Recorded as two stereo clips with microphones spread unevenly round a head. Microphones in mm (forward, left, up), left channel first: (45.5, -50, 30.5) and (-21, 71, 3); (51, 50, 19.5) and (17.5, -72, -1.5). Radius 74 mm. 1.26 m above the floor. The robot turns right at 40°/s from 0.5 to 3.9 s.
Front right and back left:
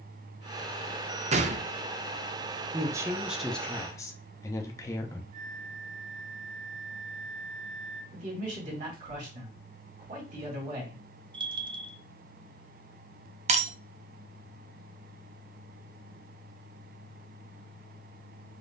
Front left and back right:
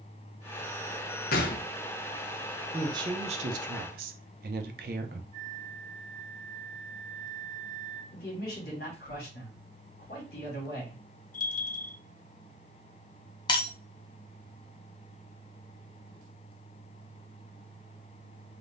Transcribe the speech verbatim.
He had changed his tracks and had repaired them. But the admission did not crush them. Quite the other way.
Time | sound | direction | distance
1.3 | a gunshot | 90° left | 0.6 m
2.7 | a woman speaking | straight behind | 0.7 m
5.3 | a flute | 85° left | 1.0 m
8.1 | a man speaking | 100° left | 2.5 m
11.3 | a bell | 85° left | 0.6 m
13.5 | breaking glass | 85° left | 0.7 m